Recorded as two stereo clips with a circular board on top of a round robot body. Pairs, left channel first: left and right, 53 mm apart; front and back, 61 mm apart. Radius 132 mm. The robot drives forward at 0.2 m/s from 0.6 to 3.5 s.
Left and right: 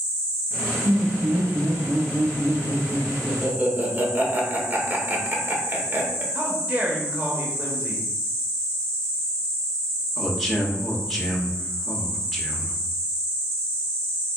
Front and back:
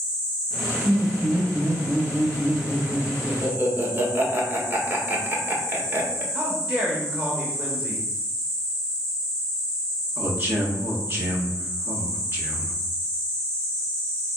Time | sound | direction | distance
0.8 | laughter | 95° right | 1.0 m
6.3 | a man speaking | 125° right | 1.1 m
10.2 | a man speaking | 175° left | 1.0 m